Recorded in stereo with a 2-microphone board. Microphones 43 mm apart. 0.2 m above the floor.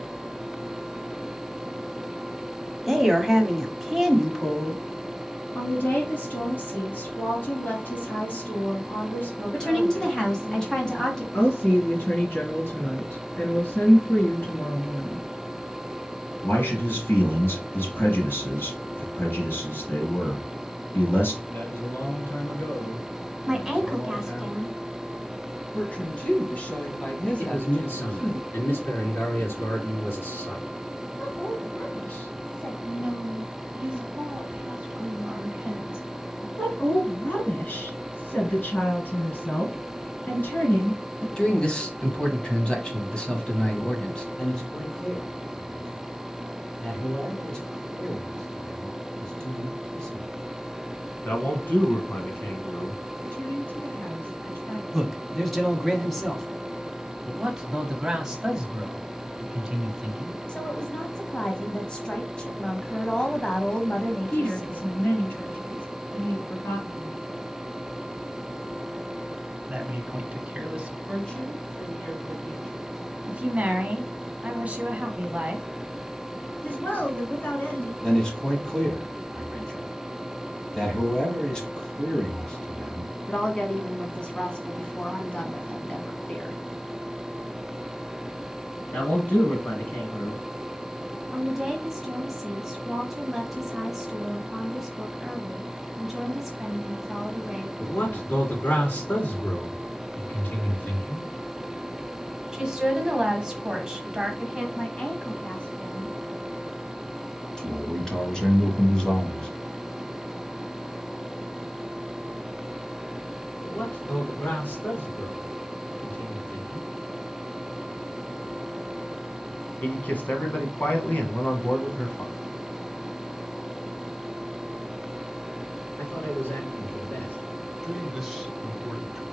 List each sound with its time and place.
2.9 s a woman speaking: 5° right (ahead or behind), 1.1 m
5.5 s a woman speaking: 55° left (ahead or behind), 1.9 m
9.5 s a woman speaking: 15° left (ahead or behind), 1.6 m
11.3 s a woman speaking: 55° left (ahead or behind), 2 m
16.4 s a man speaking: 70° left (ahead or behind), 2.5 m
21.4 s a man speaking: 60° left (ahead or behind), 3 m
23.5 s a woman speaking: 5° right (ahead or behind), 1.6 m
25.7 s a woman speaking: 35° left (ahead or behind), 1.1 m
27.4 s a man speaking: 60° left (ahead or behind), 2.5 m
31.2 s a woman speaking: 35° left (ahead or behind), 1.3 m
32.8 s a woman speaking: 25° right (ahead or behind), 1.2 m
36.6 s a woman speaking: 45° left (ahead or behind), 2.5 m
41.4 s a man speaking: 25° left (ahead or behind), 1.3 m
44.4 s a man speaking: 15° left (ahead or behind), 2.0 m
51.2 s a man speaking: 45° left (ahead or behind), 1.6 m
53.2 s a woman speaking: 55° left (ahead or behind), 2.5 m
54.9 s a man speaking: 5° left (ahead or behind), 1.2 m
57.3 s a man speaking: 10° right (ahead or behind), 1.0 m
60.5 s a woman speaking: 20° left (ahead or behind), 1.0 m
64.3 s a woman speaking: 55° left (ahead or behind), 2 m
69.7 s a man speaking: 20° right (ahead or behind), 1.0 m
71.0 s a woman speaking: 25° left (ahead or behind), 1.8 m
73.3 s a woman speaking: 35° right (ahead or behind), 1.2 m
76.6 s a woman speaking: 50° left (ahead or behind), 2 m
78.0 s a man speaking: 20° left (ahead or behind), 1.7 m
83.3 s a woman speaking: 25° left (ahead or behind), 1.4 m
88.9 s a man speaking: 50° left (ahead or behind), 2.5 m
91.3 s a woman speaking: 5° right (ahead or behind), 1.0 m
97.8 s a man speaking: 50° left (ahead or behind), 2.5 m
102.5 s a woman speaking: 15° right (ahead or behind), 1.3 m
104.8 s a woman speaking: 30° left (ahead or behind), 1.4 m
107.6 s a man speaking: 20° left (ahead or behind), 1.3 m
113.6 s a man speaking: 55° left (ahead or behind), 2.5 m
119.8 s a man speaking: 45° left (ahead or behind), 1.3 m
126.0 s a man speaking: 60° left (ahead or behind), 3 m
127.8 s a man speaking: 5° right (ahead or behind), 1.3 m